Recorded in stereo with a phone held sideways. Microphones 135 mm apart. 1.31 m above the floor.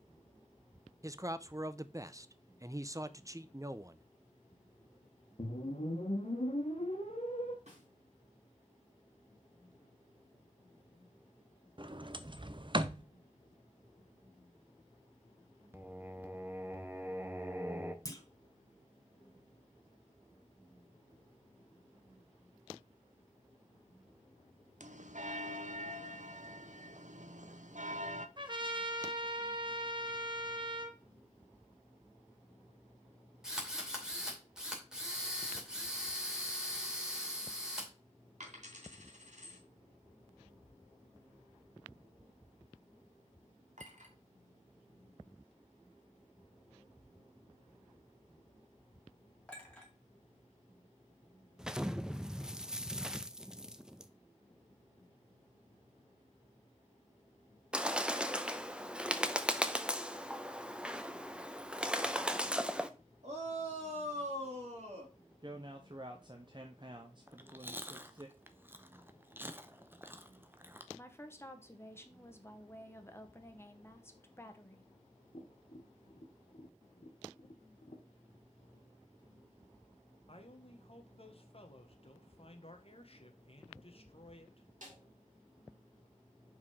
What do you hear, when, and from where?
1.0 s a man speaking: 25° right (ahead or behind), 0.5 m
5.4 s a whoosh: 55° left (ahead or behind), 1.4 m
7.7 s a snare drum: 60° right (ahead or behind), 3 m
11.8 s a sliding door: 40° right (ahead or behind), 0.5 m
15.7 s singing: 15° right (ahead or behind), 0.7 m
18.1 s a clunk: 25° left (ahead or behind), 1.2 m
24.8 s a bell: 70° right (ahead or behind), 0.7 m
28.4 s a trumpet: 40° right (ahead or behind), 1.0 m
33.4 s a drill: 5° right (ahead or behind), 2.5 m
38.4 s a dropped coin: 65° right (ahead or behind), 4 m
43.8 s a clink: 70° right (ahead or behind), 1.9 m
49.5 s a clink: 10° left (ahead or behind), 2 m
51.6 s an explosion: 5° right (ahead or behind), 0.5 m
57.7 s a bird: 5° right (ahead or behind), 0.6 m
63.2 s a shout: 60° right (ahead or behind), 1.7 m
65.4 s a man speaking: 35° right (ahead or behind), 0.8 m
67.3 s chewing: 15° right (ahead or behind), 0.6 m
71.0 s a woman speaking: 20° left (ahead or behind), 1.0 m
75.3 s tapping: 55° left (ahead or behind), 1.4 m
80.3 s a man speaking: 45° left (ahead or behind), 1.3 m
84.8 s a snare drum: 75° right (ahead or behind), 2.5 m